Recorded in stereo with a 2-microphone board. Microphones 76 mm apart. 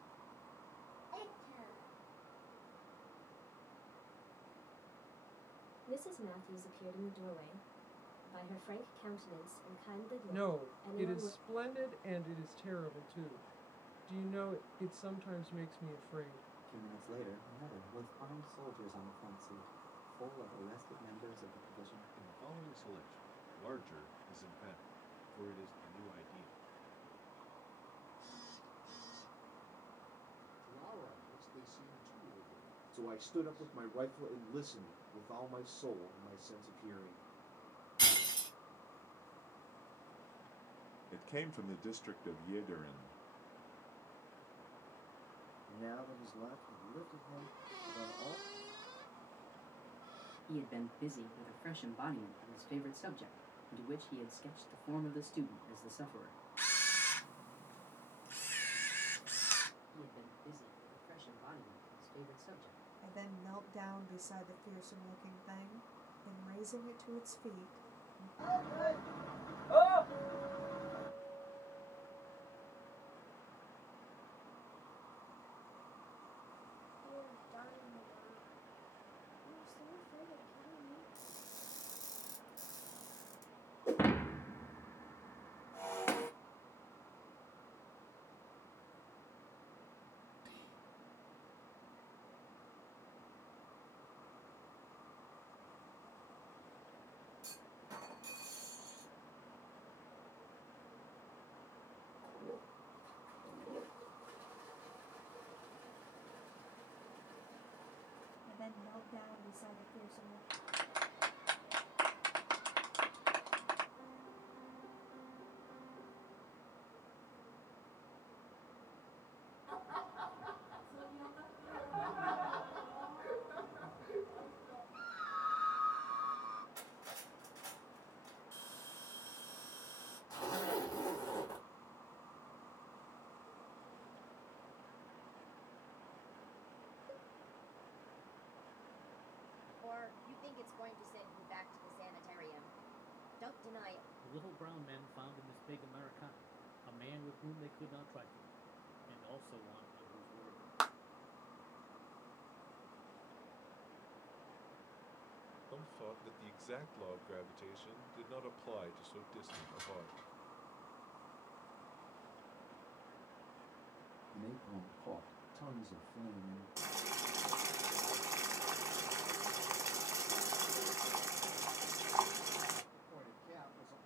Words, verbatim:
Missus Matthews appeared in the doorway. By her frank countenance and kindly look... No, it is splendid and it is terrible, too. Do you know, it sometimes makes me afraid. A few minutes later, another with armed soldiers on the front seat, full of arrested members of the provision. In the following selection, larger is emphatic, for it is the new idea. To our eyes, they seem too old. So I stood up with my rifle and listened with all my soul and my sense of hearing. It came from the district of Yedirin. Now that his luck had lifted him above all, he had been busy with a fresh embodiment of his favorite subject, into which he had sketched the form of the student as the sufferer. He had been busy with a fresh embodiment of his favorite subject. I then knelt down beside the fearsome-looking thing, and raising it to its feet. Oh! Then knelt down beside the fearsome one. Or you think it's going to send you back to the sanitarium. Don't deny it. The little brown men found in this big Americana, a man with whom they could not trifle, and also one of whose word. Some thought that the exact law of gravitation did not apply to so distant a body. The napalm caught tongues of flame.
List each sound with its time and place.
1.1 s a child speaking: 50° right (ahead or behind), 2 m
5.9 s a woman speaking: 55° left (ahead or behind), 1.5 m
10.3 s a woman speaking: 10° right (ahead or behind), 0.8 m
16.7 s a man speaking: 60° right (ahead or behind), 1.8 m
22.2 s a man speaking: 10° left (ahead or behind), 1.0 m
28.2 s a phone buzzing: 35° left (ahead or behind), 2.5 m
30.6 s a man speaking: 65° right (ahead or behind), 1.9 m
32.9 s a man speaking: 60° right (ahead or behind), 0.9 m
38.0 s breaking glass: 85° left, 1.6 m
41.1 s a man speaking: 45° left (ahead or behind), 0.7 m
45.7 s a man speaking: 70° left (ahead or behind), 1.7 m
47.4 s a squeak: 70° right (ahead or behind), 1.8 m
50.5 s a man speaking: 25° left (ahead or behind), 2.5 m
56.6 s a camera shutter: 30° left (ahead or behind), 0.6 m
59.9 s a man speaking: 60° right (ahead or behind), 2.5 m
63.0 s a woman speaking: 45° right (ahead or behind), 1.1 m
68.4 s a shout: 50° left (ahead or behind), 1.5 m
70.1 s a clink: 75° left (ahead or behind), 2.0 m
77.0 s a woman speaking: 45° left (ahead or behind), 2.0 m
81.2 s crushing: 55° left (ahead or behind), 1.1 m
83.9 s breaking glass: 35° left (ahead or behind), 0.7 m
90.5 s whispering: 70° right (ahead or behind), 2 m
97.4 s a clunk: 55° right (ahead or behind), 1.8 m
102.2 s a toilet flushing: 25° right (ahead or behind), 1.3 m
108.5 s a woman speaking: 50° left (ahead or behind), 1.0 m
110.5 s a clap: 75° right (ahead or behind), 1.6 m
114.0 s a piano: 60° right (ahead or behind), 2.5 m
119.7 s laughter: 20° right (ahead or behind), 1.7 m
124.9 s a scream: 10° left (ahead or behind), 1.3 m
126.8 s cutlery clinking: 55° right (ahead or behind), 2.5 m
128.5 s a bell: 35° left (ahead or behind), 2.5 m
130.3 s a zipper: 55° left (ahead or behind), 2 m
137.1 s a cowbell: 25° right (ahead or behind), 0.9 m
139.8 s a woman speaking: 40° right (ahead or behind), 1.0 m
144.2 s a man speaking: 30° right (ahead or behind), 0.5 m
150.8 s a clap: 5° right (ahead or behind), 0.9 m
155.7 s a man speaking: centre (ahead or behind), 0.6 m
159.5 s crushing: 15° right (ahead or behind), 1.9 m
164.3 s a man speaking: 45° right (ahead or behind), 1.3 m
166.8 s boiling: 40° right (ahead or behind), 0.5 m
172.9 s a man speaking: 50° right (ahead or behind), 1.4 m